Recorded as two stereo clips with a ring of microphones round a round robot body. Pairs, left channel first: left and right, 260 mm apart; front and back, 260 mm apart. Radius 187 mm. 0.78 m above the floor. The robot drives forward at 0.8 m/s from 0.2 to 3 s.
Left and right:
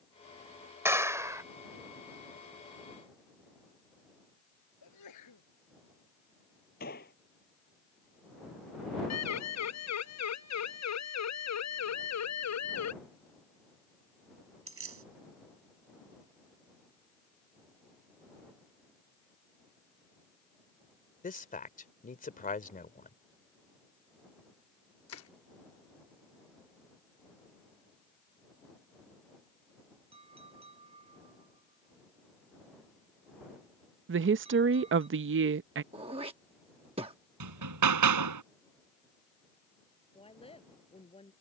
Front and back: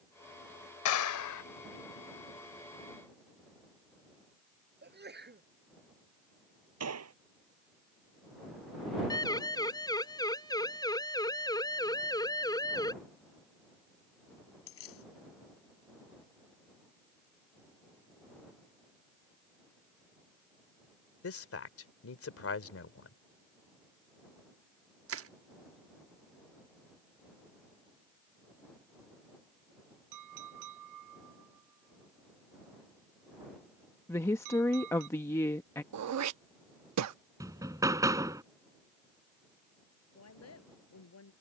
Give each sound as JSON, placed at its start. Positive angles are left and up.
{"t": 0.8, "sound": "a clap", "azimuth_deg": -10}
{"t": 4.8, "sound": "a sneeze", "azimuth_deg": 130}
{"t": 6.8, "sound": "a gunshot", "azimuth_deg": 155}
{"t": 9.1, "sound": "a siren", "azimuth_deg": 75}
{"t": 14.7, "sound": "keys jangling", "azimuth_deg": -55}
{"t": 21.2, "sound": "a man speaking", "azimuth_deg": 30}
{"t": 25.1, "sound": "crushing", "azimuth_deg": 140}
{"t": 30.1, "sound": "a clink", "azimuth_deg": -165}
{"t": 34.1, "sound": "a woman speaking", "azimuth_deg": -80}
{"t": 35.9, "sound": "throat clearing", "azimuth_deg": -160}
{"t": 37.4, "sound": "hammering", "azimuth_deg": -100}
{"t": 40.1, "sound": "a woman speaking", "azimuth_deg": 20}